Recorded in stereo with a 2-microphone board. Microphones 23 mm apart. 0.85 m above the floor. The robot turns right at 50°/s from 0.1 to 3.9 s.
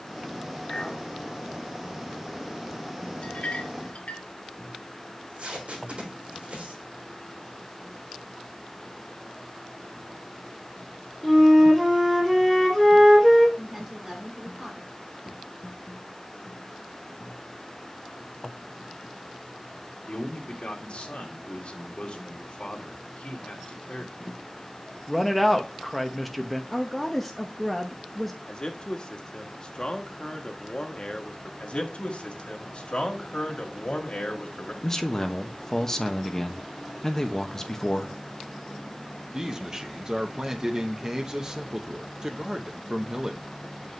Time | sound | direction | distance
0.7 | a clink | 45° left (ahead or behind) | 1.1 m
3.2 | a clink | 50° left (ahead or behind) | 1.0 m
5.1 | tape being pulled | 65° right (ahead or behind) | 3.5 m
11.2 | a flute | centre (ahead or behind) | 4.5 m
13.6 | a woman speaking | 25° right (ahead or behind) | 3 m
20.1 | a man speaking | 60° left (ahead or behind) | 1.7 m
25.1 | a man speaking | 5° left (ahead or behind) | 0.9 m
26.7 | a woman speaking | 5° left (ahead or behind) | 0.7 m
28.5 | a man speaking | 40° left (ahead or behind) | 1.1 m
31.6 | a man speaking | 60° left (ahead or behind) | 1.8 m
34.8 | a man speaking | 20° left (ahead or behind) | 0.9 m
39.3 | a man speaking | 25° right (ahead or behind) | 0.7 m